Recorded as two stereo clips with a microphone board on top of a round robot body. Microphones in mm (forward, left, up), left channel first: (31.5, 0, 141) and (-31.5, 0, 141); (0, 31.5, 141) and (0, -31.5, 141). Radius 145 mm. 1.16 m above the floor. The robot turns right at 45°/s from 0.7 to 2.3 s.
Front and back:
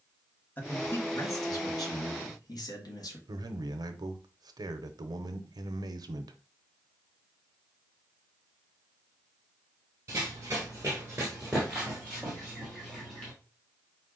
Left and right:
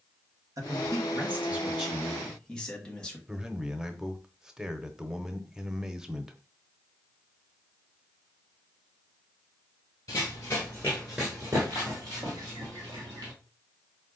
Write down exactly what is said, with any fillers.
A complete rest is what you need, he said to Mister Henry and I both stared at the woman in amazement.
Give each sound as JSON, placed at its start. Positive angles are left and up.
{"t": 0.6, "sound": "a man speaking", "azimuth_deg": -60, "distance_m": 1.4}
{"t": 3.3, "sound": "a man speaking", "azimuth_deg": -170, "distance_m": 0.6}
{"t": 10.1, "sound": "running footsteps", "azimuth_deg": 125, "distance_m": 1.2}